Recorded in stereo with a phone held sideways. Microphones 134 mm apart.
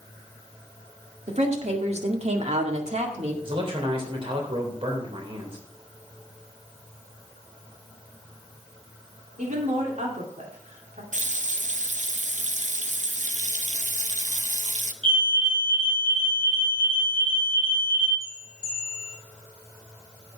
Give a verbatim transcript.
The French papers then came out and attacked me. His electronized metallic robe burned in my hands. Even more uppercut.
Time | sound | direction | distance
1.3 | a woman speaking | 55° right (ahead or behind) | 1.8 m
3.4 | a man speaking | 45° right (ahead or behind) | 3 m
9.4 | a woman speaking | 65° right (ahead or behind) | 3 m
11.1 | a running tap | 65° right (ahead or behind) | 0.6 m
15.0 | a fire alarm | 40° right (ahead or behind) | 4.5 m
18.2 | a bell | 30° right (ahead or behind) | 6 m